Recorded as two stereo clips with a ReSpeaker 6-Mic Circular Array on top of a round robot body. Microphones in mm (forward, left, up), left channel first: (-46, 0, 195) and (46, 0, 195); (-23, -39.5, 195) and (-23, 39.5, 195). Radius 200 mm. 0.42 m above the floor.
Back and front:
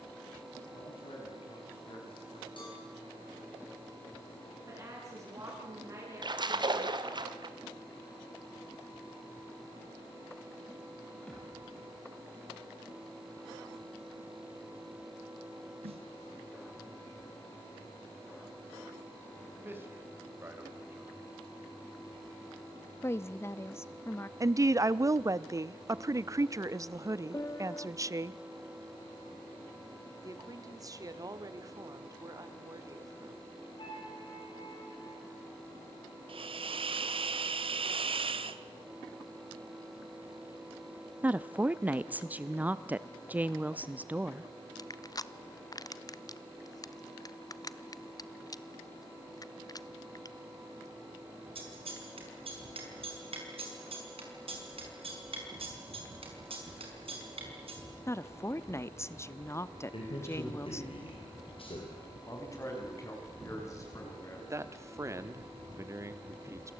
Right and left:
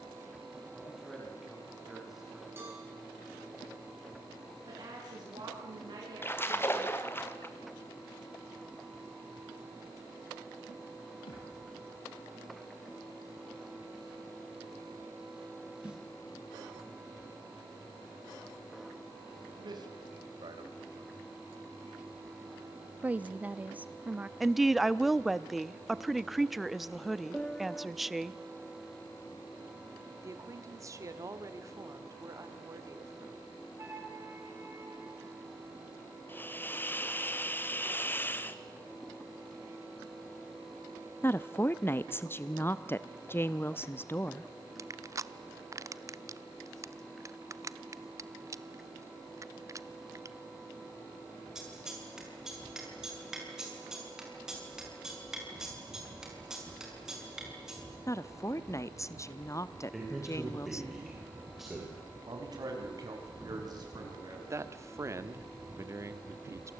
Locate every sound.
0.7 s a man speaking: 175° left, 6 m
2.6 s a cowbell: 150° left, 9 m
4.7 s a woman speaking: 55° left, 6.5 m
6.2 s a splash: 30° right, 2 m
11.3 s a thud: 100° right, 7.5 m
15.8 s a snare drum: 10° left, 0.6 m
19.6 s a man speaking: 65° left, 4 m
23.0 s a woman speaking: 145° left, 0.9 m
24.4 s a woman speaking: 5° left, 0.9 m
27.3 s a piano: 160° right, 0.9 m
30.2 s a woman speaking: 45° left, 2 m
33.8 s a flute: 150° left, 6.5 m
36.3 s a hiss: 25° right, 0.9 m
41.2 s a woman speaking: 55° right, 0.8 m
44.8 s crushing: 135° left, 0.9 m
51.5 s scissors: 5° left, 5.5 m
58.1 s a woman speaking: 130° right, 0.9 m
59.9 s a man speaking: 175° left, 4 m
62.3 s a man speaking: 125° left, 6.5 m
64.5 s a man speaking: 50° left, 1.7 m